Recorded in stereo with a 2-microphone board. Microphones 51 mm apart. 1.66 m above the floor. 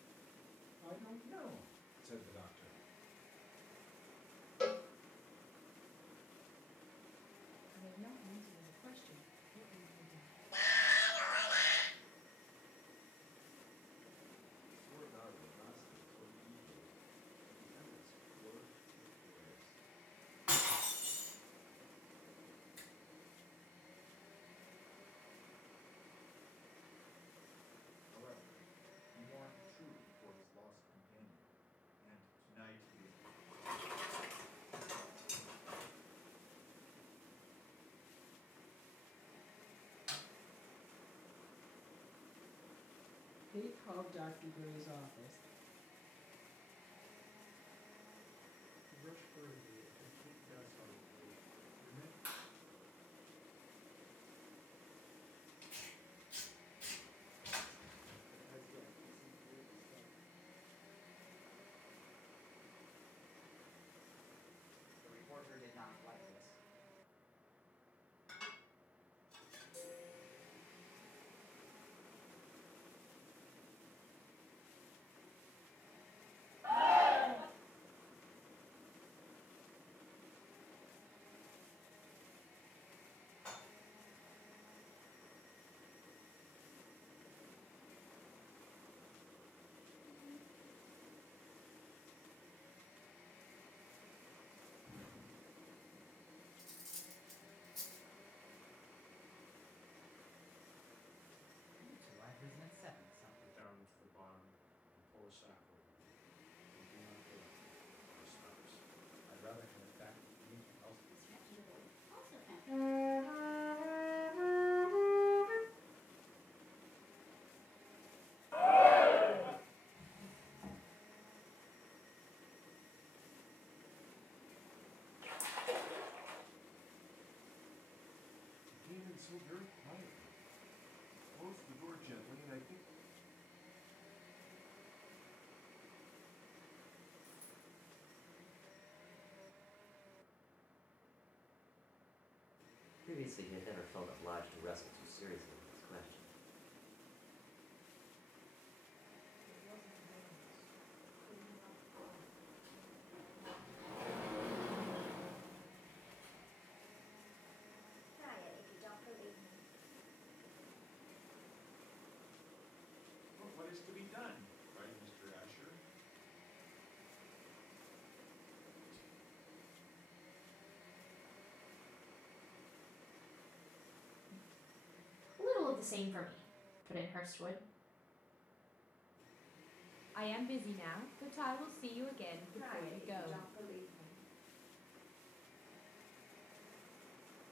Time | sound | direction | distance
0.8 | a man speaking | 35° right (ahead or behind) | 1.3 m
4.6 | a cowbell | 15° left (ahead or behind) | 1.4 m
7.7 | a woman speaking | 25° left (ahead or behind) | 0.7 m
10.5 | a shout | 65° left (ahead or behind) | 0.5 m
14.7 | a man speaking | 15° left (ahead or behind) | 1.1 m
20.5 | breaking glass | 25° right (ahead or behind) | 1.8 m
22.8 | a finger snap | centre (ahead or behind) | 2.0 m
28.1 | a man speaking | 40° left (ahead or behind) | 1.8 m
33.2 | a drawer | 20° left (ahead or behind) | 1.3 m
34.9 | dishes clattering | 15° right (ahead or behind) | 1.3 m
40.1 | a snare drum | 10° right (ahead or behind) | 2.5 m
43.5 | a woman speaking | 5° right (ahead or behind) | 0.7 m
48.9 | a man speaking | 55° right (ahead or behind) | 1.0 m
52.2 | a clap | 35° right (ahead or behind) | 1.7 m
55.6 | tearing paper | 25° left (ahead or behind) | 3 m
58.3 | a man speaking | 25° right (ahead or behind) | 1.7 m
65.0 | a man speaking | 20° left (ahead or behind) | 1.9 m
68.3 | dishes clattering | 15° left (ahead or behind) | 2 m
69.7 | a chime | centre (ahead or behind) | 2 m
76.6 | a shout | 75° right (ahead or behind) | 1.1 m
83.5 | dishes clattering | 15° left (ahead or behind) | 1.9 m
90.0 | a woman speaking | 5° left (ahead or behind) | 1.1 m
94.9 | an explosion | 5° left (ahead or behind) | 1.9 m
96.6 | cutlery clinking | 10° left (ahead or behind) | 0.8 m
101.8 | a man speaking | 35° right (ahead or behind) | 0.7 m
103.4 | a man speaking | 5° right (ahead or behind) | 1.8 m
109.3 | a man speaking | 5° right (ahead or behind) | 2.5 m
111.1 | a woman speaking | 30° left (ahead or behind) | 2.5 m
112.7 | a flute | 5° right (ahead or behind) | 0.6 m
118.5 | a shout | 45° left (ahead or behind) | 0.7 m
120.0 | a drawer | 40° right (ahead or behind) | 1.6 m
125.2 | a splash | 50° right (ahead or behind) | 0.7 m
128.7 | a man speaking | 55° right (ahead or behind) | 1.4 m
137.2 | a dropped coin | 40° right (ahead or behind) | 1.3 m
143.1 | a man speaking | 55° left (ahead or behind) | 0.9 m
149.4 | a woman speaking | 10° right (ahead or behind) | 2.0 m
151.9 | a sliding door | 50° right (ahead or behind) | 1.2 m
158.2 | a woman speaking | 70° left (ahead or behind) | 1.0 m
163.4 | a man speaking | 15° left (ahead or behind) | 1.3 m
168.9 | whispering | 5° right (ahead or behind) | 0.9 m
174.3 | a woman speaking | 50° right (ahead or behind) | 1.0 m
180.1 | a woman speaking | 25° left (ahead or behind) | 0.7 m
182.6 | a woman speaking | 40° left (ahead or behind) | 1.2 m